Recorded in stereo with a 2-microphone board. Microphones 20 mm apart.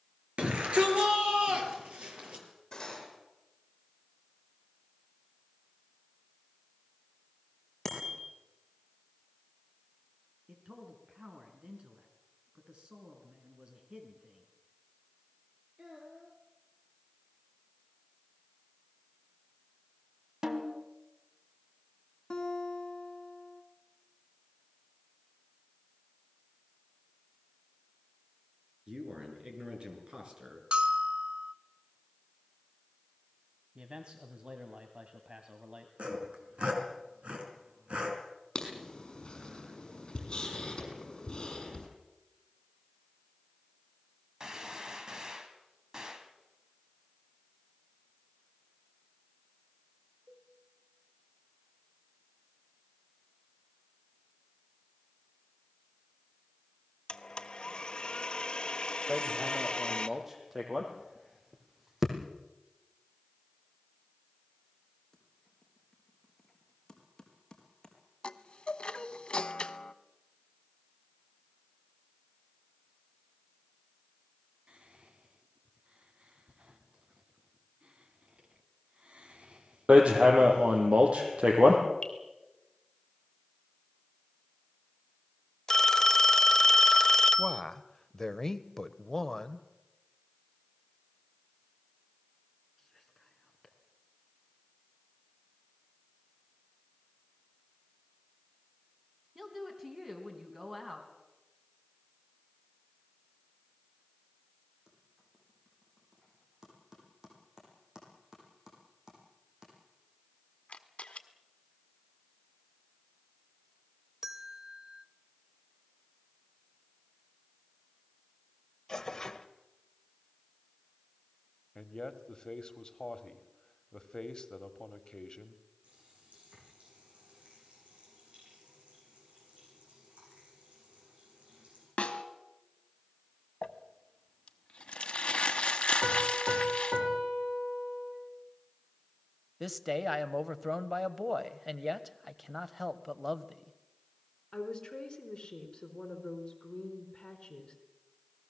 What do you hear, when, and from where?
0.4 s a shout: 75° right (ahead or behind), 5 m; by 2.4 s 70° right (ahead or behind), 7 m
2.7 s cutlery clinking: 30° left (ahead or behind), 8 m
7.8 s a bicycle bell: 15° left (ahead or behind), 6 m
10.5 s a man speaking: 50° right (ahead or behind), 4.5 m
15.8 s a child speaking: 60° right (ahead or behind), 6.5 m
20.4 s a snare drum: 35° right (ahead or behind), 2.5 m
22.3 s a guitar: 35° left (ahead or behind), 3.5 m
28.9 s a man speaking: 45° right (ahead or behind), 6 m
30.7 s a bell: 60° right (ahead or behind), 1.5 m
33.8 s a man speaking: 50° right (ahead or behind), 1.9 m
36.0 s sawing: 70° right (ahead or behind), 4.5 m
38.5 s writing: 45° left (ahead or behind), 5.5 m
44.4 s a gunshot: 30° right (ahead or behind), 1.8 m
50.3 s a cowbell: 80° right, 5.5 m
57.1 s a blender: 45° left (ahead or behind), 1.1 m
59.1 s hammering: 15° right (ahead or behind), 4 m
65.1 s typing on a keyboard: 30° left (ahead or behind), 3.5 m
68.2 s a chime: 50° left (ahead or behind), 0.9 m
74.7 s whispering: 60° right (ahead or behind), 2.5 m
79.9 s hammering: 80° right, 4.5 m
82.0 s dripping: 50° left (ahead or behind), 3.5 m
85.7 s a phone ringing: 30° left (ahead or behind), 0.5 m
87.4 s a man speaking: 25° left (ahead or behind), 1.0 m
92.8 s whispering: 5° left (ahead or behind), 3.5 m
99.3 s a woman speaking: 30° right (ahead or behind), 3 m
104.9 s typing on a keyboard: 30° right (ahead or behind), 7 m
110.7 s a camera shutter: 70° left (ahead or behind), 1.5 m
114.2 s a bell: 20° right (ahead or behind), 1.3 m
118.9 s tearing paper: 30° left (ahead or behind), 1.3 m
121.8 s a man speaking: 40° left (ahead or behind), 1.6 m
125.8 s a running tap: 80° right, 10 m
132.0 s a snare drum: 80° left, 1.8 m
133.6 s crumpling: 60° left (ahead or behind), 1.3 m
136.0 s a piano: 70° right (ahead or behind), 6.5 m
139.6 s a man speaking: centre (ahead or behind), 1.2 m
144.5 s a woman speaking: 40° left (ahead or behind), 4 m